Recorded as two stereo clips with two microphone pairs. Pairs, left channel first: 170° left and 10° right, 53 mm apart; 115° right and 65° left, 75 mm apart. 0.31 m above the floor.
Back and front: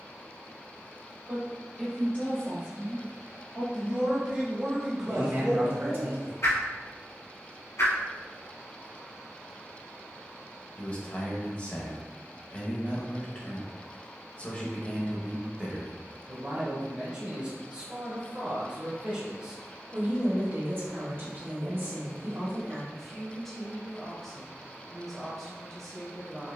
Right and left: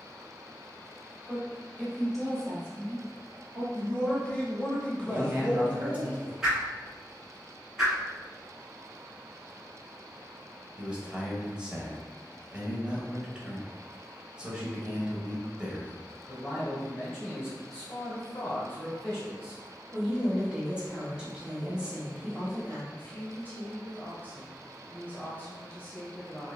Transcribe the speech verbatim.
But if he does ask me, oh, you're being working class. You can't drop thirteen. He was tired and sad, and knew not where to turn, so she began to weep bitterly. The Bible mentions spawn of frogs or fishes. When he limited his power to play and sing, he often added a few to the oxen. These oxen were to save their lives.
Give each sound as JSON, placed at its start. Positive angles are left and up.
{"t": 1.3, "sound": "a woman speaking", "azimuth_deg": 15, "distance_m": 1.1}
{"t": 3.7, "sound": "a man speaking", "azimuth_deg": -60, "distance_m": 1.0}
{"t": 5.1, "sound": "a man speaking", "azimuth_deg": 0, "distance_m": 1.2}
{"t": 6.4, "sound": "a whoosh", "azimuth_deg": 150, "distance_m": 1.9}
{"t": 10.8, "sound": "a man speaking", "azimuth_deg": 135, "distance_m": 1.1}
{"t": 16.3, "sound": "a man speaking", "azimuth_deg": -60, "distance_m": 1.3}
{"t": 19.9, "sound": "a woman speaking", "azimuth_deg": -5, "distance_m": 1.7}
{"t": 22.9, "sound": "a woman speaking", "azimuth_deg": -120, "distance_m": 1.5}